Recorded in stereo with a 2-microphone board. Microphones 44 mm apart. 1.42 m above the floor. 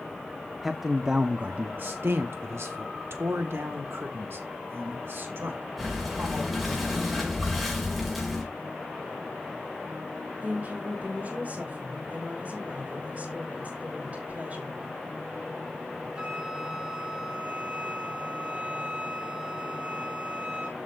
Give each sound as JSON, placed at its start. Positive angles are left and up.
{"t": 0.6, "sound": "a man speaking", "side_deg": 0, "distance_m": 0.9}
{"t": 5.8, "sound": "breathing", "side_deg": 0, "distance_m": 5.5}
{"t": 10.4, "sound": "a woman speaking", "side_deg": -40, "distance_m": 6.0}
{"t": 16.1, "sound": "a flute", "side_deg": -25, "distance_m": 4.0}